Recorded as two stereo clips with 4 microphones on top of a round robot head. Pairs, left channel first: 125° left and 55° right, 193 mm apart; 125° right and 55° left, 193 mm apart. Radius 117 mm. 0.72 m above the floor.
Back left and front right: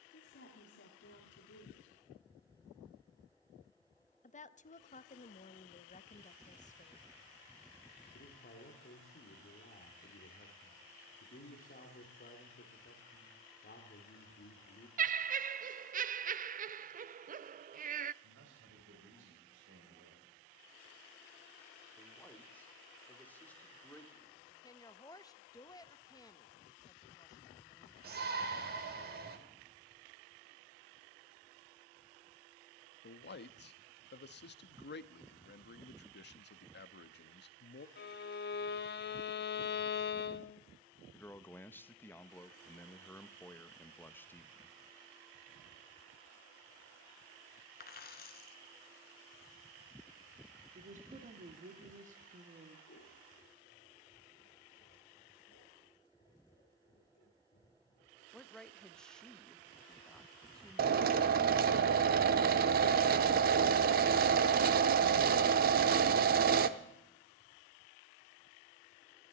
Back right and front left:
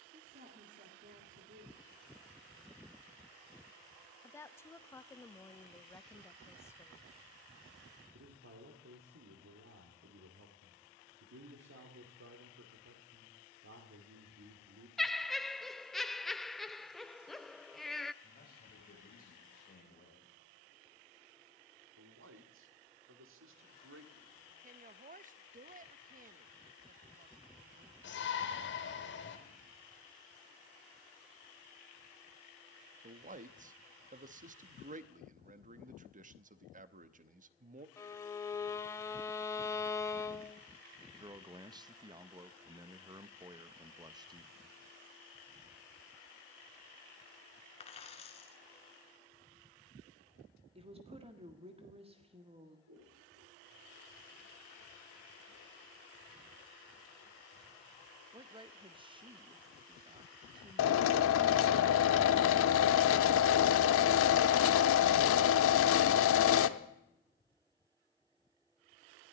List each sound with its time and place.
0.1 s a woman speaking: 100° left, 1.8 m
4.2 s a woman speaking: 160° left, 0.7 m
8.1 s a man speaking: 80° left, 2 m
15.0 s laughter: 40° right, 0.6 m
18.2 s a man speaking: 80° right, 5 m
22.0 s a man speaking: 45° left, 2 m
24.6 s a woman speaking: 65° left, 0.7 m
28.0 s a shout: 95° right, 3 m
33.0 s a man speaking: 100° left, 0.9 m
38.0 s a violin: 160° left, 0.7 m
41.1 s a man speaking: 65° left, 0.8 m
47.8 s a dropped coin: 170° left, 1.3 m
50.8 s a woman speaking: 5° right, 1.8 m
52.9 s scissors: 70° left, 8 m
58.3 s a woman speaking: 45° left, 0.6 m
60.8 s a drill: 100° right, 0.7 m